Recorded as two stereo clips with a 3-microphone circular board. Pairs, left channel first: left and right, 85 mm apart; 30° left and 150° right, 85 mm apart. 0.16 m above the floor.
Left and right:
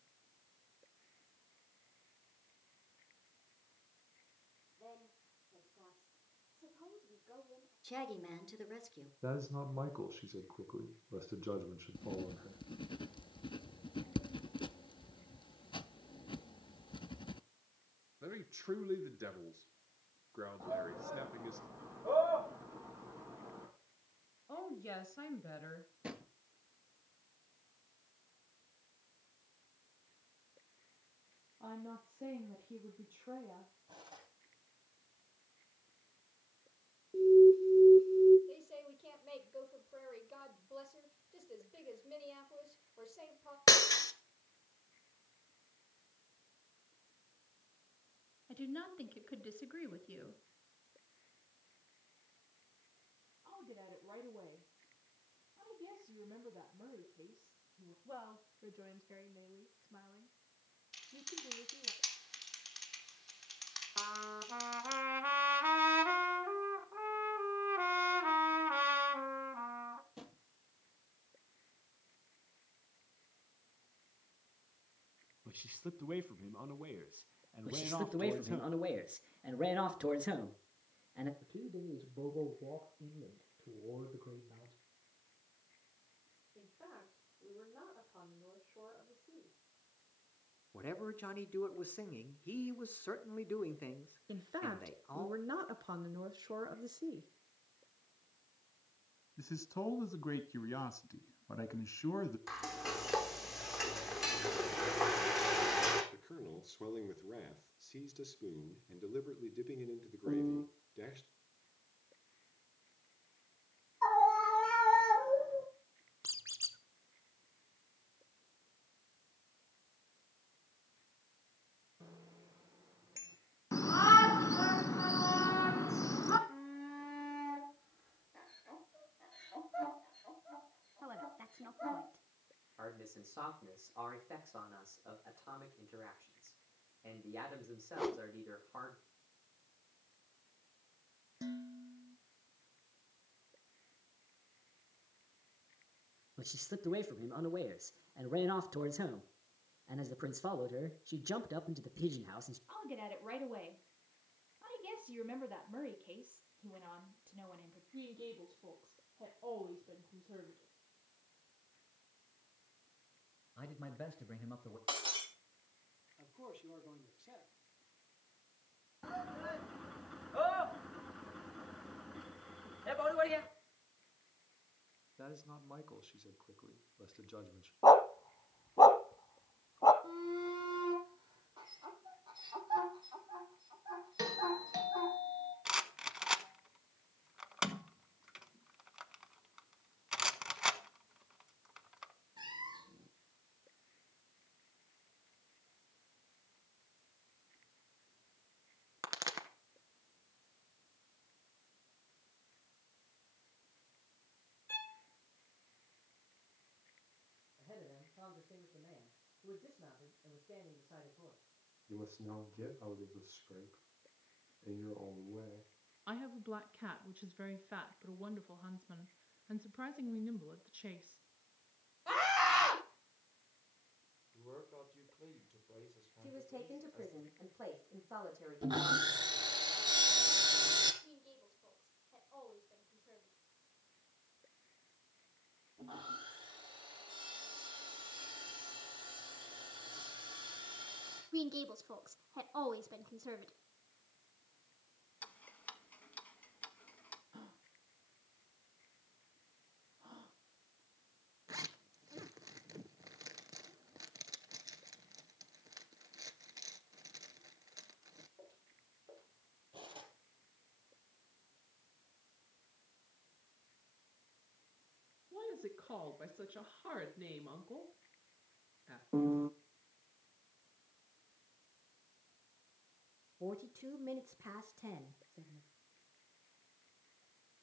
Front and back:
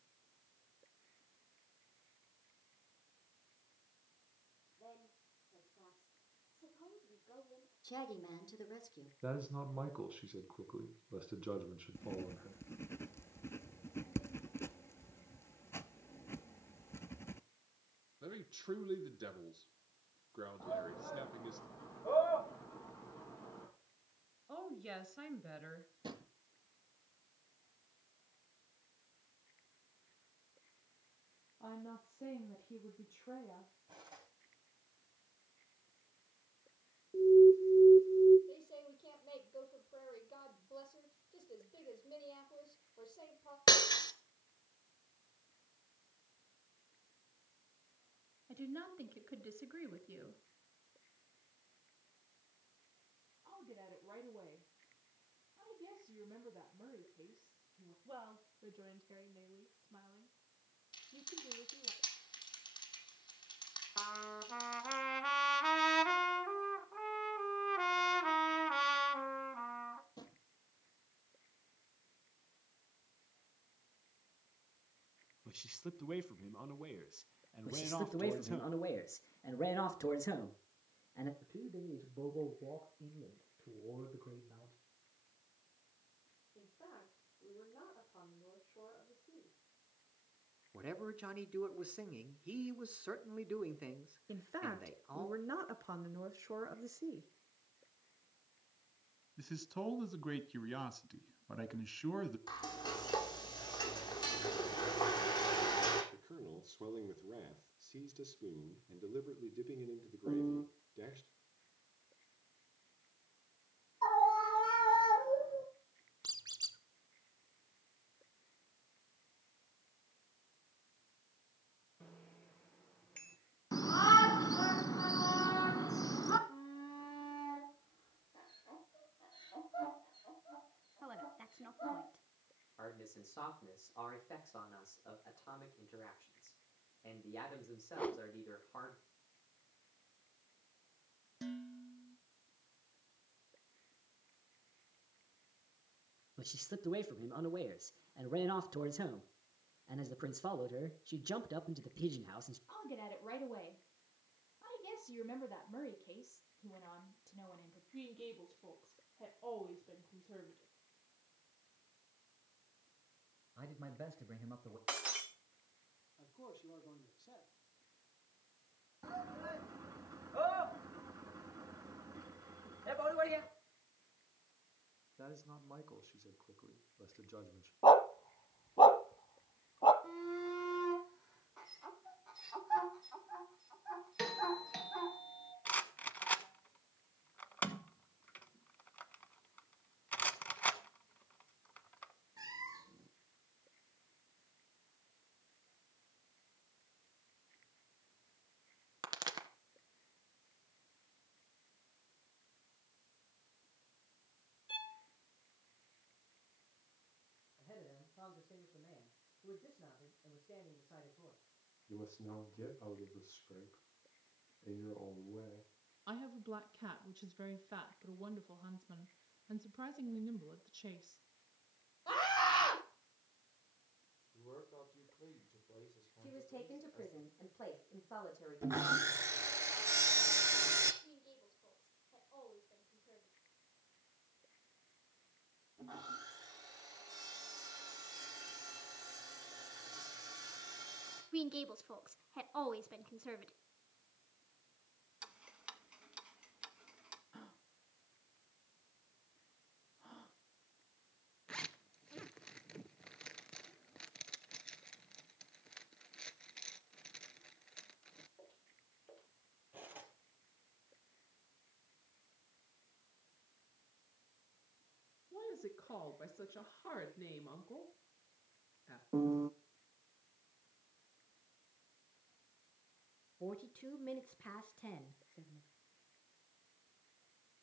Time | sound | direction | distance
4.8 | a woman speaking | 15° right | 10 m
7.8 | a woman speaking | 5° left | 3 m
9.2 | a man speaking | 85° right | 1.7 m
11.9 | writing | 90° left | 0.6 m
18.2 | a man speaking | 140° right | 2 m
20.6 | a shout | 30° right | 6.5 m
24.5 | a woman speaking | 145° left | 1.8 m
26.0 | a drawer | 165° right | 1.6 m
31.6 | a woman speaking | 25° right | 5 m
33.9 | cutlery clinking | 120° right | 5.5 m
37.1 | an alarm | straight ahead | 1.0 m
38.5 | a woman speaking | straight ahead | 5.5 m
43.7 | breaking glass | 50° left | 1.3 m
48.5 | a woman speaking | 160° left | 2.5 m
53.4 | a woman speaking | 115° right | 3 m
58.0 | a woman speaking | 135° right | 3 m
60.9 | typing on a keyboard | 5° left | 3 m
64.0 | a trumpet | 55° right | 1.4 m
70.2 | a drawer | 5° right | 1.7 m
75.5 | a man speaking | 85° right | 1.1 m
77.7 | a man speaking | 15° right | 2.5 m
81.4 | a man speaking | 100° right | 3 m
86.5 | a woman speaking | 10° right | 8.5 m
90.7 | a man speaking | 145° left | 1.4 m
94.3 | a woman speaking | 110° right | 1.7 m
99.4 | a man speaking | 120° left | 1.5 m
102.5 | frying | 5° right | 4 m
106.1 | a man speaking | straight behind | 2.5 m
110.3 | a piano | 70° right | 4.5 m
114.0 | a scream | 10° left | 6 m
116.2 | a squeak | 135° right | 0.9 m
122.0 | a bicycle bell | 45° right | 2.5 m
123.7 | a shout | 55° left | 1.7 m
126.5 | a shout | 5° left | 8 m
131.0 | a woman speaking | 90° right | 1.3 m
132.8 | a man speaking | 25° right | 9 m
138.0 | a whoosh | straight ahead | 0.5 m
141.4 | dishes clattering | 55° right | 1.5 m
146.4 | a man speaking | 130° right | 1.8 m
152.7 | a woman speaking | 20° right | 4.5 m
157.9 | a woman speaking | 55° right | 4 m
163.6 | a man speaking | 160° left | 2 m
164.9 | breaking glass | 75° right | 3 m
166.2 | a man speaking | 10° right | 3.5 m
169.0 | a shout | straight behind | 1.8 m
175.2 | a man speaking | 165° right | 1.9 m
177.8 | a dog barking | 45° left | 1.5 m
180.0 | a shout | 65° right | 5.5 m
184.2 | a doorbell | 55° right | 3 m
185.7 | a rattle | 15° right | 1.1 m
192.4 | a cat meowing | 110° right | 1.5 m
199.0 | a pop | 130° right | 1.7 m
204.7 | a violin | 25° left | 2.5 m
207.6 | a man speaking | 35° right | 8 m
211.9 | a man speaking | 25° right | 8.5 m
216.1 | a woman speaking | 160° right | 1.9 m
222.1 | a scream | straight ahead | 8 m
224.3 | a man speaking | 5° right | 5 m
226.2 | a woman speaking | 25° right | 8.5 m
228.6 | sawing | 95° right | 2 m
231.0 | a woman speaking | 5° right | 8 m
235.8 | sawing | 105° right | 6 m
241.3 | a woman speaking | 75° right | 1.5 m
245.2 | ticking | 140° left | 0.8 m
247.3 | a gasp | 55° right | 2.5 m
251.5 | a zipper | 50° right | 0.8 m
258.4 | footsteps | 40° right | 7.5 m
259.7 | cutlery clinking | 80° right | 3 m
265.3 | a woman speaking | 20° right | 2.0 m
269.1 | a piano | 135° right | 0.6 m
273.4 | a woman speaking | 40° right | 2.5 m